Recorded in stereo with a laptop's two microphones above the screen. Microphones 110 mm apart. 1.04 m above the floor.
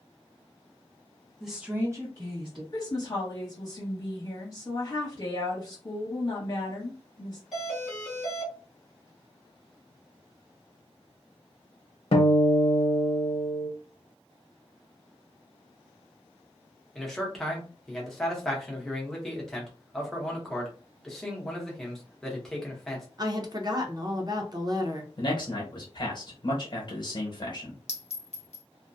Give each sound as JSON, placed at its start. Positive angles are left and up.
{"t": 1.4, "sound": "a woman speaking", "side_deg": 0, "distance_m": 0.7}
{"t": 2.7, "sound": "a woman speaking", "side_deg": 35, "distance_m": 0.9}
{"t": 7.5, "sound": "a doorbell", "side_deg": 0, "distance_m": 1.6}
{"t": 12.1, "sound": "a guitar", "side_deg": 60, "distance_m": 0.8}
{"t": 16.9, "sound": "a man speaking", "side_deg": 5, "distance_m": 0.8}
{"t": 23.2, "sound": "a woman speaking", "side_deg": -40, "distance_m": 0.6}
{"t": 25.2, "sound": "a man speaking", "side_deg": 40, "distance_m": 1.0}
{"t": 27.9, "sound": "a clink", "side_deg": 75, "distance_m": 0.6}